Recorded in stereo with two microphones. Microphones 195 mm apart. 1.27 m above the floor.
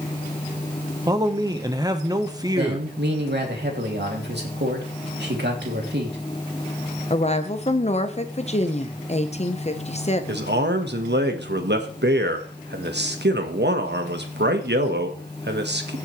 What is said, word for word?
Follow me and have no fear. Then, leaning rather heavily on him for support, she got to her feet. Arrival from Norfolk, Virginia, eighteen fifty-six. His arms and legs were left bare, and the skin of one arm was bright yellow, and the, sk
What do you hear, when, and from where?
1.1 s a man speaking: 20° right (ahead or behind), 1.3 m
2.5 s a man speaking: 65° right (ahead or behind), 3 m
7.1 s a woman speaking: 35° left (ahead or behind), 1.1 m
10.3 s a man speaking: 70° right (ahead or behind), 1.5 m